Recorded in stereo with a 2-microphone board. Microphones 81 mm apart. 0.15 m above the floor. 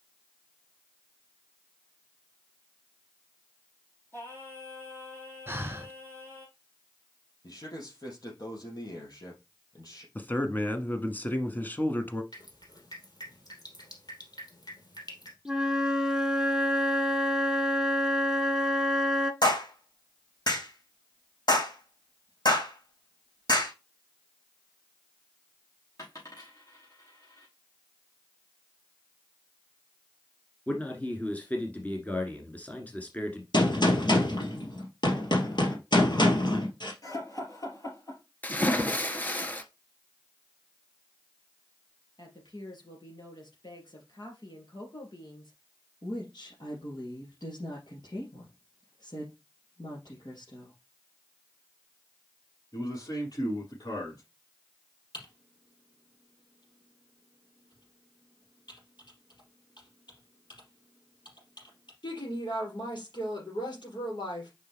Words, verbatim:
He shook his fist at those in the airship and sh- The third man, who had been sitting with his shoulder toward... Would not he who is fitted to be a guardian, besides the spirited... At the piers will be noticed bags of coffee and cocoa beans. Which, I believe, does not contain one, said Monte Cristo. It was the same, too, with the cards. She can eat out of my skillet the rest of her life,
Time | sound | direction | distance
4.1 | singing | 30° left (ahead or behind) | 3.5 m
5.5 | breathing | 30° right (ahead or behind) | 0.7 m
7.4 | a man speaking | 55° left (ahead or behind) | 4 m
10.2 | a man speaking | 25° left (ahead or behind) | 1.1 m
12.3 | dripping | 60° left (ahead or behind) | 3 m
15.4 | a flute | 10° right (ahead or behind) | 1.0 m
19.4 | a clap | 60° left (ahead or behind) | 5 m
26.0 | a dropped coin | 45° left (ahead or behind) | 4 m
30.7 | a man speaking | 20° left (ahead or behind) | 1.6 m
33.5 | a gunshot | 70° left (ahead or behind) | 2.5 m
37.0 | laughter | 45° left (ahead or behind) | 4.5 m
38.4 | a splash | 25° left (ahead or behind) | 1.2 m
42.2 | a woman speaking | 65° left (ahead or behind) | 3.5 m
46.0 | a woman speaking | 65° left (ahead or behind) | 3 m
52.7 | a man speaking | 50° left (ahead or behind) | 5.5 m
55.1 | typing on a keyboard | 70° left (ahead or behind) | 4.5 m
62.0 | a woman speaking | 70° left (ahead or behind) | 4.5 m